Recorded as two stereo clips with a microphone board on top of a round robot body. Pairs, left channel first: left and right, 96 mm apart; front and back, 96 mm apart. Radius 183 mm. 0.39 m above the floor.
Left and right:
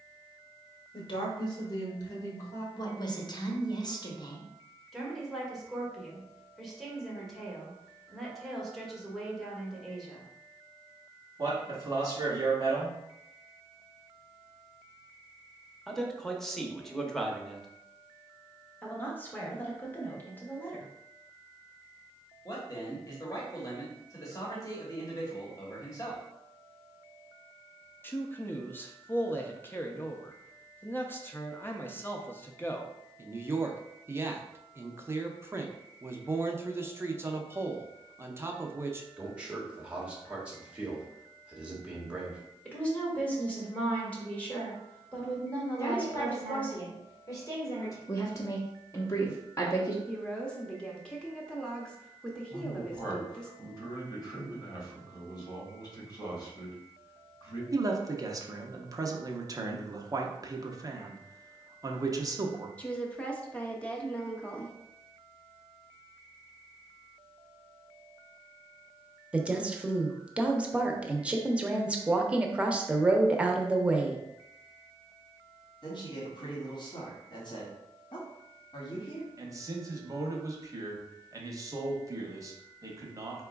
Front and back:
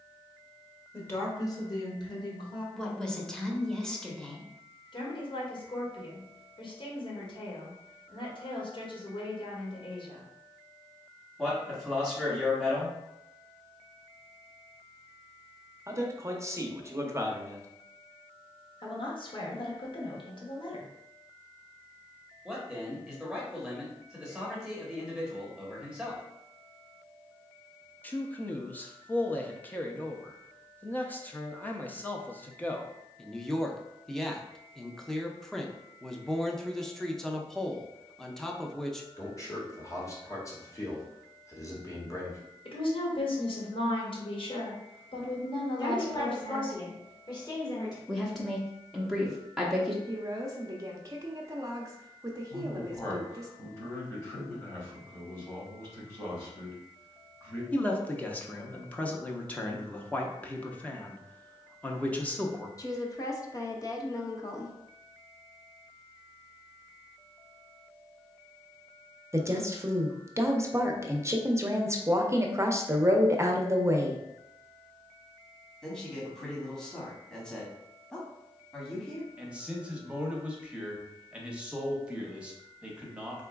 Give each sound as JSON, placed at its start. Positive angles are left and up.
{"t": 0.9, "sound": "a woman speaking", "azimuth_deg": 65, "distance_m": 1.3}
{"t": 2.7, "sound": "a woman speaking", "azimuth_deg": 80, "distance_m": 1.2}
{"t": 4.9, "sound": "a woman speaking", "azimuth_deg": 0, "distance_m": 1.7}
{"t": 11.4, "sound": "a man speaking", "azimuth_deg": -100, "distance_m": 1.6}
{"t": 15.9, "sound": "a man speaking", "azimuth_deg": 175, "distance_m": 1.0}
{"t": 18.8, "sound": "a woman speaking", "azimuth_deg": 20, "distance_m": 1.4}
{"t": 22.4, "sound": "a man speaking", "azimuth_deg": 100, "distance_m": 1.4}
{"t": 28.0, "sound": "a man speaking", "azimuth_deg": 50, "distance_m": 0.8}
{"t": 33.2, "sound": "a man speaking", "azimuth_deg": -80, "distance_m": 0.8}
{"t": 39.2, "sound": "a man speaking", "azimuth_deg": -20, "distance_m": 1.7}
{"t": 42.6, "sound": "a woman speaking", "azimuth_deg": 15, "distance_m": 2.0}
{"t": 45.8, "sound": "a woman speaking", "azimuth_deg": 40, "distance_m": 1.9}
{"t": 48.1, "sound": "a woman speaking", "azimuth_deg": 90, "distance_m": 1.0}
{"t": 50.1, "sound": "a woman speaking", "azimuth_deg": 165, "distance_m": 0.8}
{"t": 52.5, "sound": "a man speaking", "azimuth_deg": 55, "distance_m": 2.0}
{"t": 57.7, "sound": "a man speaking", "azimuth_deg": -65, "distance_m": 0.9}
{"t": 62.8, "sound": "a woman speaking", "azimuth_deg": 20, "distance_m": 1.1}
{"t": 69.3, "sound": "a woman speaking", "azimuth_deg": -155, "distance_m": 0.9}
{"t": 75.8, "sound": "a man speaking", "azimuth_deg": 80, "distance_m": 1.4}
{"t": 79.4, "sound": "a man speaking", "azimuth_deg": -110, "distance_m": 1.2}